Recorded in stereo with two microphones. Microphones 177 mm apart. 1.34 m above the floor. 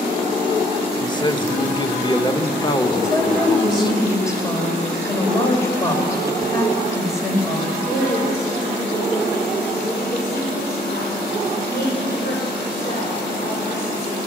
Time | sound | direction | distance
1.0 | a man speaking | 25° left (ahead or behind) | 1.3 m
3.0 | a woman speaking | 15° left (ahead or behind) | 5 m
7.8 | a woman speaking | 60° left (ahead or behind) | 6.5 m